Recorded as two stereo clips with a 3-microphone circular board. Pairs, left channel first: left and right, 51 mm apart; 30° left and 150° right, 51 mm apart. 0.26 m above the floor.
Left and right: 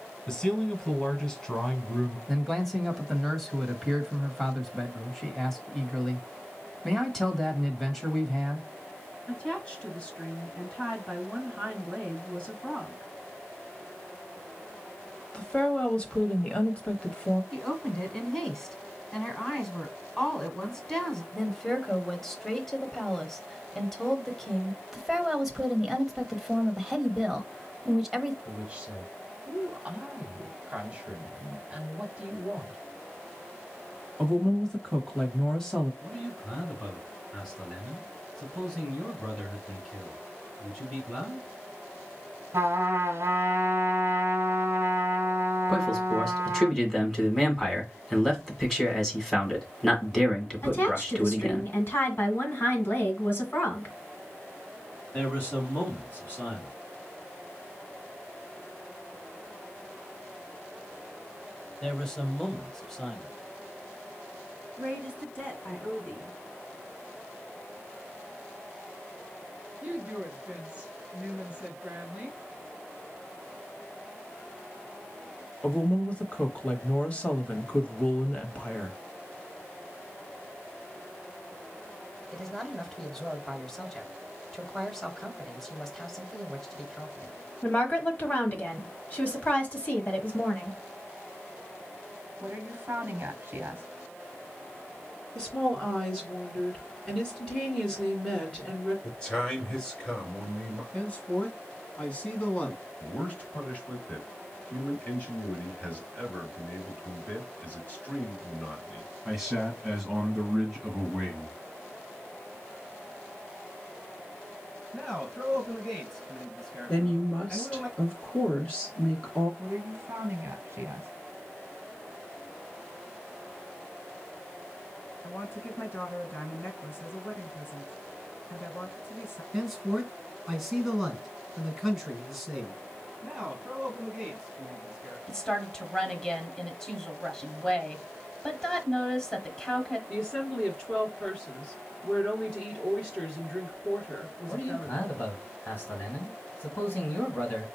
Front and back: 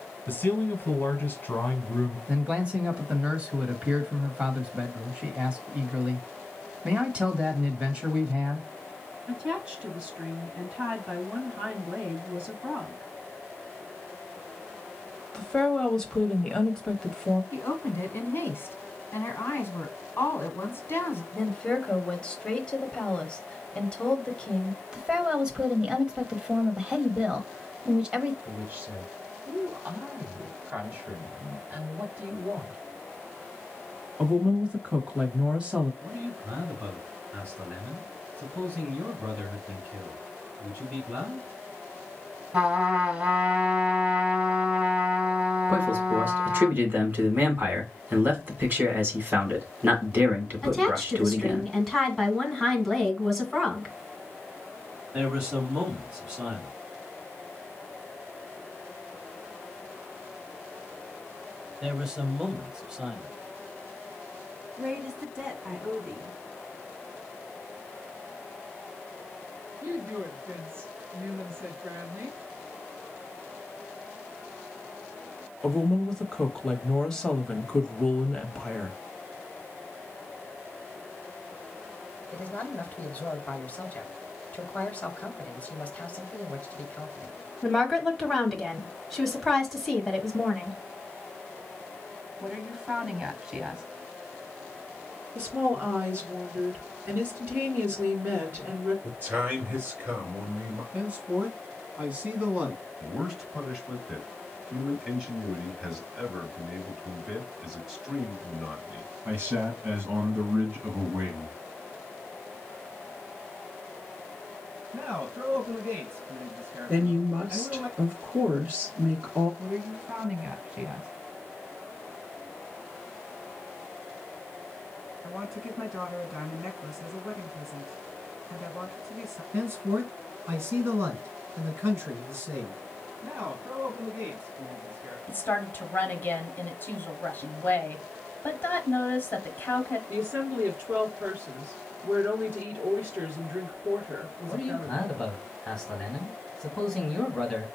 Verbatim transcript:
the ceiling of the largest drawing room. Then glancing up at the nurse who had appeared from her father's bedroom, she asked eagerly, "May I tell Dad an adventure we've had?" Attached to the string and tied by one hind leg was a frog. The farewell was put in the unexpected form. He opened it in haste, and her eyes were all at once dazzled. Then Ferko went straight to the palace and told the king. The farewell was put in the unexpected form of a heavy bill, in which every... The witch said, "Who are you, countryman, and what do you want?" A woman with a cook like Nora Sullivan. "What are you glad about?" asked the lemon. "Supposing your brother had been killed, would you be glad?" Teufelsborst attributed them to the vampire and left the picture as he found it, not daring to put brush to, to it again. And tied by one hind leg was a frog. There were some moments of silence. There were some moments of silence. "Great is the debt I owe thee." "You do it, Vince," Newman said proudly. A woman with a cook like Nora Sullivan could rule an empire. It is not enough to be absorbed by your subject. To acquire self-confidence, you must have something in which to be confident. When Margaret looked around again, she was surprised to see that it was morning. "What are you frowning at?" she asked. The small eyes wandered, and instantaneously met and read. "The time has come when we must. Henceforth, I see the light. The worst punishment that human ingenuity has ever been able to invent is extreme monotony." I sat as on the ridge of a wave. "Now, throw open the gates." "Then you must, of course, make all..." "What are you frowning at?" she asked. "I want to give my daughter a diamond necklace as a wedding present, and I want it to be so." "Henceforth, I see the light, and the country is saved." "Now, throw open the gates." It started to run again in its usual rushing way, but Dot noticed that the cow had... The assembly of twelve persons, were it only to eat oysters and drink porter, was "What are you glad about?" asked the lemon. "Supposing your brother..."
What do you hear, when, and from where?
0.3 s a man speaking: 25° left, 1.6 m
2.3 s a man speaking: 170° left, 1.4 m
9.3 s a woman speaking: 150° left, 2 m
15.3 s a woman speaking: 80° left, 1.0 m
17.5 s a woman speaking: 20° left, 1.4 m
21.3 s a woman speaking: 20° left, 0.9 m
24.9 s a woman speaking: 175° right, 0.9 m
28.4 s a man speaking: 150° right, 1.6 m
34.2 s a woman speaking: 160° left, 1.5 m
36.0 s a man speaking: 160° left, 3.5 m
42.5 s a trumpet: 95° right, 1.5 m
45.7 s a man speaking: 170° left, 2 m
50.6 s a woman speaking: 120° left, 2 m
55.1 s a man speaking: 145° left, 3 m
61.8 s a man speaking: 150° left, 1.0 m
64.8 s a woman speaking: 140° left, 2.5 m
69.8 s a woman speaking: 160° right, 2.0 m
75.6 s a woman speaking: 90° left, 1.0 m
82.3 s a man speaking: 20° left, 1.2 m
87.6 s a woman speaking: 120° left, 1.5 m
92.4 s a woman speaking: 85° right, 1.4 m
95.3 s a woman speaking: 160° left, 3 m
99.0 s a man speaking: 165° left, 3 m
100.9 s a man speaking: 150° left, 2.0 m
103.0 s a man speaking: 130° left, 1.9 m
109.2 s a man speaking: straight behind, 2.5 m
114.9 s a man speaking: 170° left, 3.5 m
116.9 s a woman speaking: 155° left, 2.5 m
119.6 s a woman speaking: 90° right, 1.6 m
125.2 s a woman speaking: 125° left, 2.5 m
129.5 s a man speaking: 175° left, 3 m
133.2 s a man speaking: 165° right, 2 m
135.3 s a woman speaking: 20° left, 1.2 m
140.1 s a woman speaking: 160° left, 2.5 m
144.5 s a man speaking: 105° left, 1.8 m